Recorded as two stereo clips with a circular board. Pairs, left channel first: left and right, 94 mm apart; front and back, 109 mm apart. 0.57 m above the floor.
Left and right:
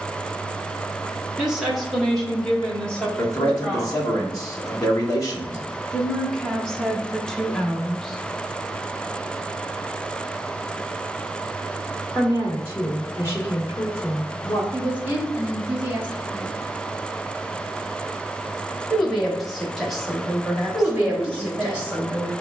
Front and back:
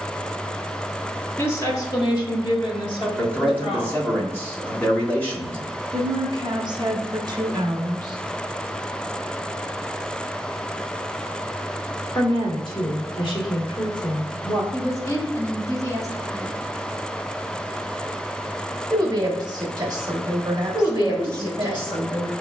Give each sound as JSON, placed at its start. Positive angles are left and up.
{"t": 1.4, "sound": "a woman speaking", "azimuth_deg": -20, "distance_m": 1.0}
{"t": 3.2, "sound": "a man speaking", "azimuth_deg": 65, "distance_m": 1.1}
{"t": 5.9, "sound": "a woman speaking", "azimuth_deg": 170, "distance_m": 0.8}
{"t": 12.2, "sound": "a woman speaking", "azimuth_deg": 35, "distance_m": 1.8}
{"t": 14.7, "sound": "a woman speaking", "azimuth_deg": -35, "distance_m": 1.2}
{"t": 18.9, "sound": "a woman speaking", "azimuth_deg": 180, "distance_m": 1.0}
{"t": 20.7, "sound": "a woman speaking", "azimuth_deg": -5, "distance_m": 1.4}